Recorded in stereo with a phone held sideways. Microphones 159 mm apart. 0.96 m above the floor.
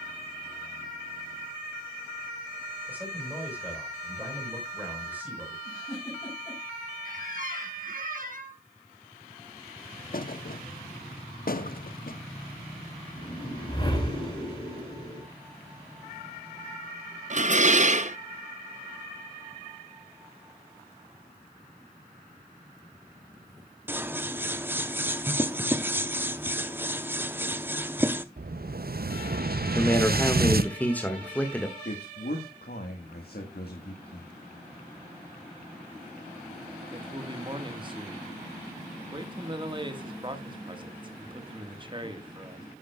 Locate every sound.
2.9 s a man speaking: 10° right (ahead or behind), 5 m
5.7 s a giggle: 25° left (ahead or behind), 6 m
7.0 s a squeak: 60° right (ahead or behind), 2 m
10.1 s a thud: 65° left (ahead or behind), 0.7 m
13.2 s a whoosh: 25° left (ahead or behind), 6.5 m
17.3 s dishes clattering: 50° right (ahead or behind), 0.6 m
23.9 s scissors: 15° right (ahead or behind), 0.7 m
28.4 s an explosion: 75° right (ahead or behind), 0.5 m
29.8 s a man speaking: 10° left (ahead or behind), 1.3 m
31.9 s a man speaking: 80° left, 1.5 m
36.9 s a man speaking: 30° right (ahead or behind), 1.5 m